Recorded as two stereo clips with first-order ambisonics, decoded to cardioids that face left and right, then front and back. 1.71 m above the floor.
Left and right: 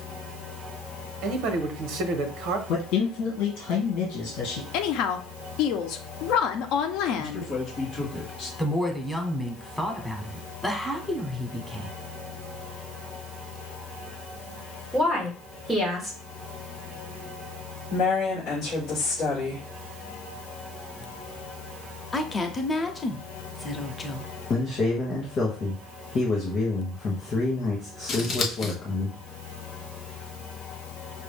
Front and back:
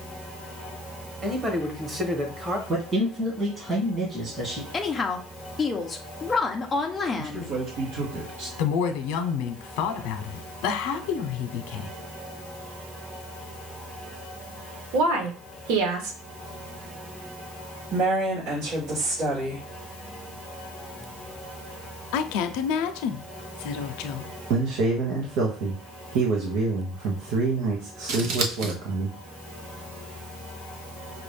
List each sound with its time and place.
1.2 s a man speaking: 115° right, 1.2 m
2.7 s a man speaking: 115° left, 2 m
4.7 s a woman speaking: 75° left, 0.7 m
7.2 s a man speaking: 150° left, 1.7 m
8.6 s a woman speaking: 5° left, 0.9 m
14.9 s a woman speaking: 175° left, 1.5 m
17.9 s a woman speaking: 145° left, 3.5 m
22.1 s a woman speaking: 10° left, 0.7 m
24.5 s a man speaking: 155° left, 1.1 m
28.1 s scissors: 150° left, 1.0 m